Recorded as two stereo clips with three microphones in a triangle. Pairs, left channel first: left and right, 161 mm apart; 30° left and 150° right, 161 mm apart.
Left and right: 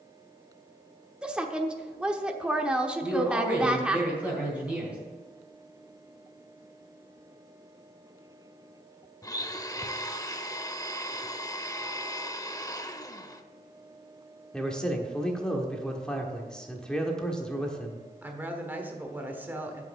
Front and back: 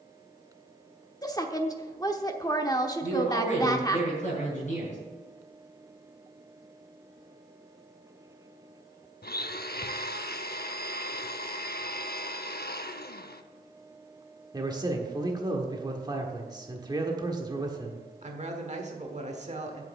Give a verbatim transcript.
The second was that Coronel should We go were back that already half. very clever engineers. They were sitting fully clothed before the fireplace, and three other persons were with them. I'm rather nice about what I sell, and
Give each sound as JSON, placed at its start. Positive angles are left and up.
{"t": 1.2, "sound": "a woman speaking", "azimuth_deg": -10, "distance_m": 0.9}
{"t": 3.0, "sound": "a man speaking", "azimuth_deg": -10, "distance_m": 4.0}
{"t": 9.2, "sound": "a blender", "azimuth_deg": 25, "distance_m": 0.5}
{"t": 14.5, "sound": "a man speaking", "azimuth_deg": 170, "distance_m": 1.3}
{"t": 18.2, "sound": "a woman speaking", "azimuth_deg": -165, "distance_m": 1.4}